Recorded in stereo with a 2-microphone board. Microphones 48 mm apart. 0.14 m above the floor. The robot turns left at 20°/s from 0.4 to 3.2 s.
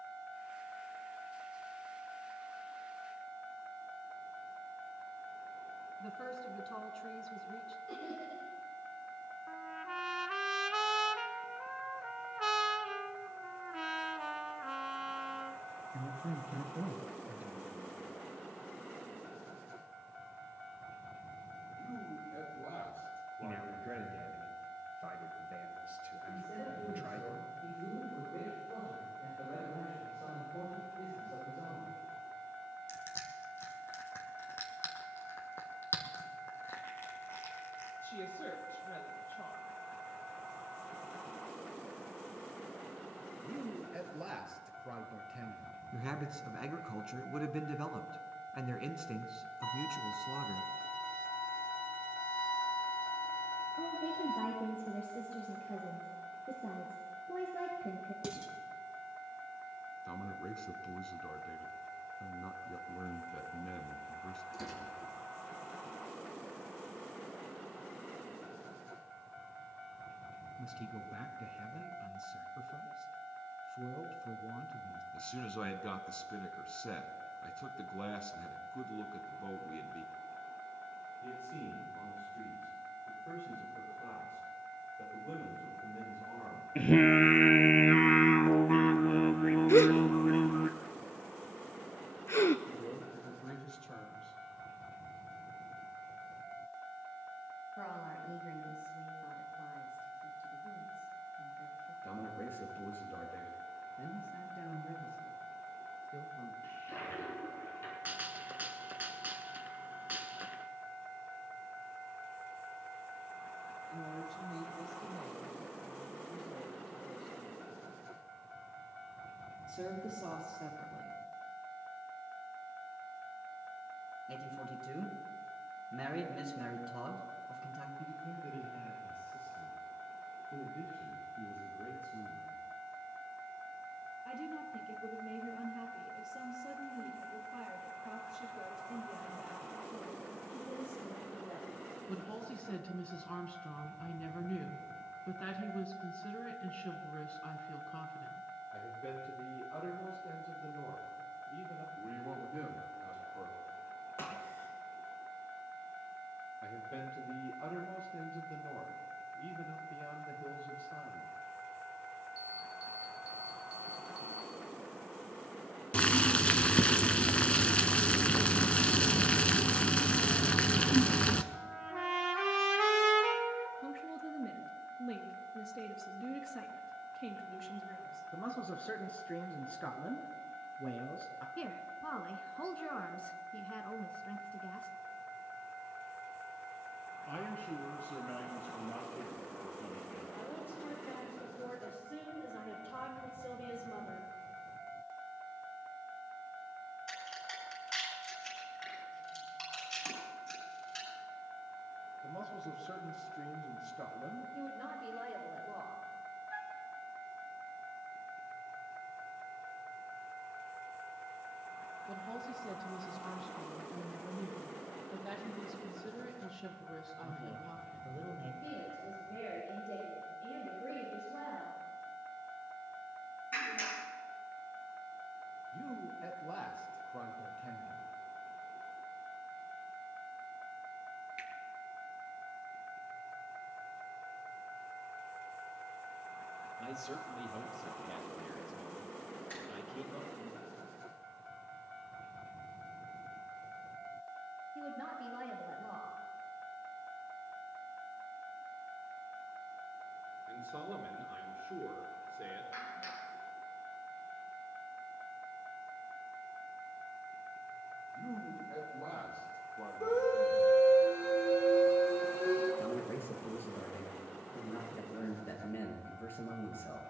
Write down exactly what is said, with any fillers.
The first of the tall trees was reached. You, at last, Now the dreaded enemy, fighter advance to Africa and tried so, he flew into a great flutter at the recollection of some important business of his own. She asserts, rather charmed. You, at last, cried D'Artagnan. Their habits of agriculture would have been developed, and their instincts of mutual slaughter. Oh, they can buy things for their sisters and cousins. Besides, boys like Pincushion. Dominant race of Pellucidar have not yet learned that men converse. Must he go back to heaven unsacrificed? Foiled for want of him. As soon as I had got the spinnaker set, I took the glass and had a good look at the boat we had beaten. He had seen on the streets, with persons of her class, that the women's with the men's arms. He wrote to her greatest terms. For all our eagerness, we thought it wise to keep to the woods and go kill. Dominant race of Pellucidar, David. Then he sat down nervously, still from. In order to meet this demand, he finally resorted to oysters. Serve the sauce separately. eighteen forty-two. Married Miss Mary Todd of Kentucky. He declared that he had an assistant. In addition, he was a great swindler. I do not think it would have made her unhappy if some sudden need had required that crops should go to India and back for forwarding. She then smoked the letter. What Halsey said to Missus Armstrong I never knew, but that he was considerate and chivalrous I feel confident. I have been to the uttermost ends of the north, even up... What do you want with him? Asked Carter. I have been to the uttermost ends of the north, even up beyond the hills of Stein. Punctual to the minute, Link, in a state of subdued excitement, came to Lucian's rooms. The mussels of certain streams in Scotland, Wales... Here, Polly, hold your arms. You had only strength to gasp. I am sure Sir Magnus will not care for her coming down. I will start back to the port as soon as I have talked with Sylvia's mother. The mussels of certain streams in Scotland... You would not be liable at law. What Halsey said to Missus Armstrong I never knew, but that he was considerate and chivalrous I feel confident. The little maid Felix was very indignant and aggrieved as well. You at last, cried D'Artagnan. I certainly hope so, added Mary's mother. I came up from... He would not be liable at law. And Solomon, I'm sure, said... You at last, cried D'Artagnan. Dominant race of Pellucidar, David, have not yet learned that men converse among themselves.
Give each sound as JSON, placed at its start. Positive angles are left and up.
{"t": 6.0, "sound": "a woman speaking", "side_deg": 15, "distance_m": 1.7}
{"t": 7.9, "sound": "laughter", "side_deg": 20, "distance_m": 5.0}
{"t": 9.5, "sound": "a trumpet", "side_deg": -10, "distance_m": 0.6}
{"t": 15.9, "sound": "a man speaking", "side_deg": -40, "distance_m": 2.0}
{"t": 21.8, "sound": "a man speaking", "side_deg": 55, "distance_m": 4.5}
{"t": 23.4, "sound": "a man speaking", "side_deg": -30, "distance_m": 3.0}
{"t": 26.3, "sound": "a man speaking", "side_deg": 70, "distance_m": 10.0}
{"t": 32.9, "sound": "crushing", "side_deg": 55, "distance_m": 1.5}
{"t": 38.0, "sound": "a woman speaking", "side_deg": 55, "distance_m": 4.0}
{"t": 43.4, "sound": "a man speaking", "side_deg": -15, "distance_m": 2.0}
{"t": 45.9, "sound": "a man speaking", "side_deg": -15, "distance_m": 1.0}
{"t": 49.6, "sound": "a violin", "side_deg": 50, "distance_m": 2.5}
{"t": 53.8, "sound": "a woman speaking", "side_deg": 45, "distance_m": 2.5}
{"t": 58.2, "sound": "dishes clattering", "side_deg": -20, "distance_m": 4.0}
{"t": 60.0, "sound": "a man speaking", "side_deg": 15, "distance_m": 1.2}
{"t": 64.5, "sound": "tearing paper", "side_deg": 5, "distance_m": 6.0}
{"t": 70.6, "sound": "a man speaking", "side_deg": -15, "distance_m": 1.2}
{"t": 75.1, "sound": "a man speaking", "side_deg": 25, "distance_m": 1.1}
{"t": 81.2, "sound": "a man speaking", "side_deg": 55, "distance_m": 6.5}
{"t": 86.8, "sound": "singing", "side_deg": 25, "distance_m": 0.7}
{"t": 89.7, "sound": "a gasp", "side_deg": 65, "distance_m": 0.5}
{"t": 92.7, "sound": "a man speaking", "side_deg": 15, "distance_m": 3.0}
{"t": 97.8, "sound": "a woman speaking", "side_deg": 70, "distance_m": 5.0}
{"t": 102.0, "sound": "a man speaking", "side_deg": 50, "distance_m": 3.0}
{"t": 104.0, "sound": "a man speaking", "side_deg": 50, "distance_m": 2.5}
{"t": 106.6, "sound": "a toilet flushing", "side_deg": 70, "distance_m": 5.0}
{"t": 108.0, "sound": "a gunshot", "side_deg": -40, "distance_m": 0.8}
{"t": 113.9, "sound": "a woman speaking", "side_deg": 5, "distance_m": 5.0}
{"t": 119.7, "sound": "a woman speaking", "side_deg": -20, "distance_m": 2.5}
{"t": 124.3, "sound": "a man speaking", "side_deg": -15, "distance_m": 2.0}
{"t": 128.0, "sound": "a man speaking", "side_deg": 50, "distance_m": 3.0}
{"t": 134.2, "sound": "a woman speaking", "side_deg": -15, "distance_m": 2.5}
{"t": 140.5, "sound": "a woman speaking", "side_deg": 60, "distance_m": 5.5}
{"t": 142.1, "sound": "a woman speaking", "side_deg": 30, "distance_m": 1.7}
{"t": 148.7, "sound": "a man speaking", "side_deg": 50, "distance_m": 7.0}
{"t": 152.0, "sound": "a man speaking", "side_deg": -30, "distance_m": 5.0}
{"t": 154.2, "sound": "a crack", "side_deg": 65, "distance_m": 4.0}
{"t": 156.6, "sound": "a man speaking", "side_deg": 40, "distance_m": 3.0}
{"t": 162.4, "sound": "an alarm", "side_deg": -30, "distance_m": 4.5}
{"t": 165.9, "sound": "boiling", "side_deg": 30, "distance_m": 0.6}
{"t": 171.5, "sound": "a trumpet", "side_deg": -5, "distance_m": 5.5}
{"t": 173.8, "sound": "a woman speaking", "side_deg": 5, "distance_m": 3.0}
{"t": 178.3, "sound": "a man speaking", "side_deg": 35, "distance_m": 1.5}
{"t": 181.6, "sound": "a woman speaking", "side_deg": 30, "distance_m": 1.2}
{"t": 187.3, "sound": "a man speaking", "side_deg": 45, "distance_m": 2.5}
{"t": 190.3, "sound": "a woman speaking", "side_deg": 50, "distance_m": 7.5}
{"t": 197.1, "sound": "a crack", "side_deg": 15, "distance_m": 7.5}
{"t": 202.2, "sound": "a man speaking", "side_deg": -10, "distance_m": 3.0}
{"t": 204.5, "sound": "a woman speaking", "side_deg": -15, "distance_m": 6.0}
{"t": 206.5, "sound": "a flute", "side_deg": -40, "distance_m": 2.0}
{"t": 212.1, "sound": "a woman speaking", "side_deg": -5, "distance_m": 4.0}
{"t": 217.2, "sound": "a man speaking", "side_deg": -40, "distance_m": 3.0}
{"t": 218.6, "sound": "a woman speaking", "side_deg": 70, "distance_m": 6.0}
{"t": 223.5, "sound": "a clap", "side_deg": 40, "distance_m": 6.5}
{"t": 225.7, "sound": "a man speaking", "side_deg": 30, "distance_m": 2.5}
{"t": 231.4, "sound": "a finger snap", "side_deg": -20, "distance_m": 2.5}
{"t": 236.8, "sound": "a man speaking", "side_deg": -5, "distance_m": 3.0}
{"t": 239.5, "sound": "a finger snap", "side_deg": 35, "distance_m": 6.5}
{"t": 244.8, "sound": "a woman speaking", "side_deg": -10, "distance_m": 6.0}
{"t": 250.5, "sound": "a man speaking", "side_deg": -50, "distance_m": 2.5}
{"t": 252.7, "sound": "a clap", "side_deg": 65, "distance_m": 2.5}
{"t": 258.1, "sound": "a man speaking", "side_deg": 35, "distance_m": 5.5}
{"t": 260.0, "sound": "a scream", "side_deg": 80, "distance_m": 9.0}
{"t": 262.8, "sound": "a man speaking", "side_deg": 55, "distance_m": 3.0}